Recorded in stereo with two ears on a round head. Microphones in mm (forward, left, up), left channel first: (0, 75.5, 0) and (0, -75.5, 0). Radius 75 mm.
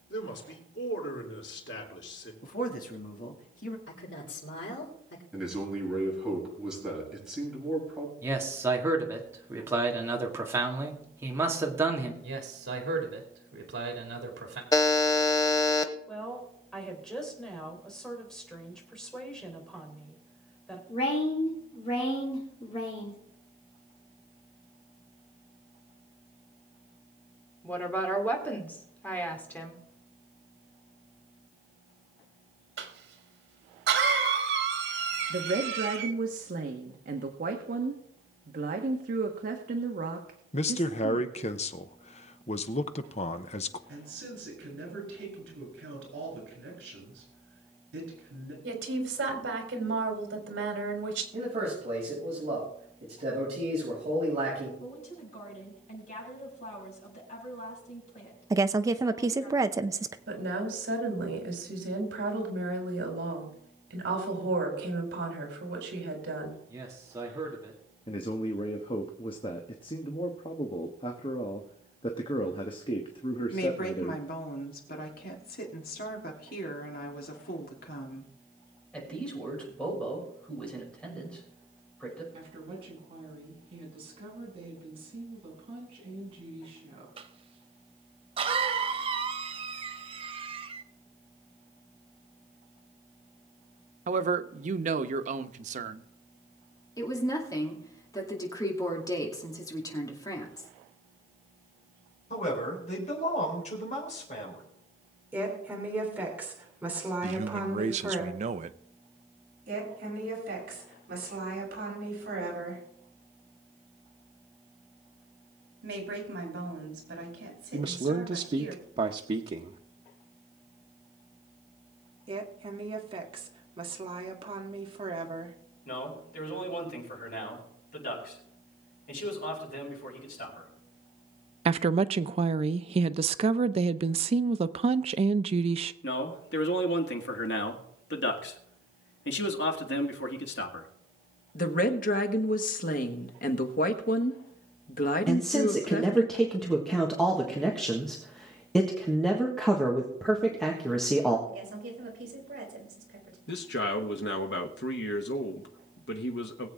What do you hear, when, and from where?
0.1 s a man speaking: 75° left (ahead or behind), 3.5 m
2.4 s a man speaking: 50° left (ahead or behind), 2.5 m
3.9 s a woman speaking: 75° left (ahead or behind), 3 m
5.3 s a man speaking: 5° right (ahead or behind), 6.5 m
8.2 s a man speaking: 15° right (ahead or behind), 2 m
12.2 s a man speaking: 80° right, 2.5 m
14.7 s a buzzer: 20° left (ahead or behind), 0.9 m
16.1 s a woman speaking: 5° left (ahead or behind), 3.5 m
20.9 s a woman speaking: 35° left (ahead or behind), 3.5 m
27.6 s a woman speaking: 10° left (ahead or behind), 2.5 m
32.8 s a cough: 75° right (ahead or behind), 2.5 m
35.3 s a woman speaking: 55° right (ahead or behind), 1.4 m
40.5 s a man speaking: 40° left (ahead or behind), 0.8 m
43.9 s a man speaking: 75° right (ahead or behind), 8 m
48.6 s a woman speaking: 75° right (ahead or behind), 4 m
51.3 s a man speaking: 40° right (ahead or behind), 6.5 m
54.8 s a woman speaking: 45° left (ahead or behind), 6.5 m
58.5 s a woman speaking: 20° right (ahead or behind), 0.8 m
60.3 s a woman speaking: 75° right (ahead or behind), 5 m
66.7 s a man speaking: 20° right (ahead or behind), 2 m
68.1 s a man speaking: 30° left (ahead or behind), 1.1 m
73.5 s a woman speaking: 55° left (ahead or behind), 3 m
78.9 s a man speaking: 5° left (ahead or behind), 6 m
82.3 s a woman speaking: 35° right (ahead or behind), 7.5 m
87.2 s a cough: 30° right (ahead or behind), 1.2 m
94.1 s a man speaking: 45° right (ahead or behind), 0.8 m
97.0 s a woman speaking: 20° left (ahead or behind), 2.5 m
102.3 s a man speaking: 40° left (ahead or behind), 4 m
105.3 s a woman speaking: 10° right (ahead or behind), 3 m
107.2 s a man speaking: 40° right (ahead or behind), 0.6 m
109.7 s a woman speaking: 60° right (ahead or behind), 8 m
115.8 s a woman speaking: 75° right (ahead or behind), 5.5 m
117.7 s a man speaking: 35° right (ahead or behind), 0.7 m
122.3 s a woman speaking: 35° right (ahead or behind), 1.8 m
125.8 s a man speaking: 55° left (ahead or behind), 5.5 m
131.7 s a woman speaking: 35° right (ahead or behind), 0.5 m
136.0 s a man speaking: 75° left (ahead or behind), 1.9 m
141.6 s a woman speaking: 55° left (ahead or behind), 1.4 m
145.3 s a man speaking: centre (ahead or behind), 1.4 m
151.5 s a woman speaking: 55° right (ahead or behind), 5 m
153.5 s a man speaking: 70° left (ahead or behind), 1.0 m